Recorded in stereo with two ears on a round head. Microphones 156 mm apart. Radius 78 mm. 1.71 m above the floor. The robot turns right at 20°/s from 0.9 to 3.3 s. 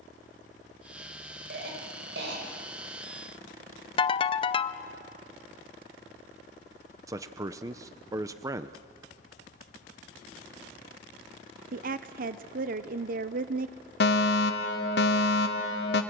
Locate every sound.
1.5 s a cough: 55° right (ahead or behind), 7.5 m; by 2.4 s 75° right (ahead or behind), 7.5 m
4.0 s a ringtone: 30° left (ahead or behind), 0.6 m
7.1 s a man speaking: 20° right (ahead or behind), 0.6 m
11.7 s a woman speaking: 50° right (ahead or behind), 0.7 m
14.0 s a fire alarm: 65° left (ahead or behind), 1.8 m